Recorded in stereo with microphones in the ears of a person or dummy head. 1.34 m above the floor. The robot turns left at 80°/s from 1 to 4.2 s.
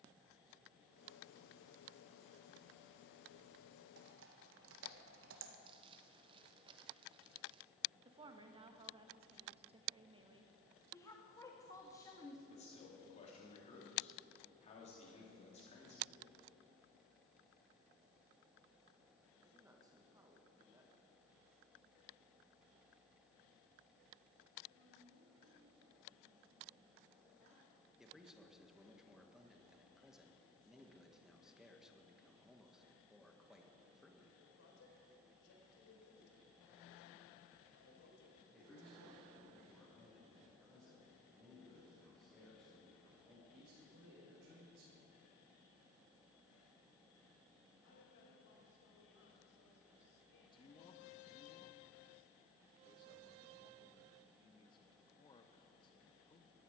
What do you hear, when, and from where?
4.0 s typing on a keyboard: 55° right (ahead or behind), 1.6 m; by 5.6 s 75° right (ahead or behind), 1.6 m
5.7 s crumpling: 30° right (ahead or behind), 1.2 m
8.1 s a woman speaking: 30° right (ahead or behind), 1.2 m
10.9 s a woman speaking: 15° left (ahead or behind), 1.7 m
12.5 s a man speaking: 35° left (ahead or behind), 3.5 m
19.4 s a man speaking: 20° right (ahead or behind), 1.2 m
24.7 s a woman speaking: 80° right, 3.5 m
28.0 s a man speaking: centre (ahead or behind), 1.8 m
34.4 s a man speaking: 90° left, 4.5 m
38.5 s a man speaking: 5° left (ahead or behind), 5.5 m
43.5 s a man speaking: 55° right (ahead or behind), 5 m
47.8 s a woman speaking: 75° left (ahead or behind), 5.5 m
50.4 s a man speaking: 25° left (ahead or behind), 1.0 m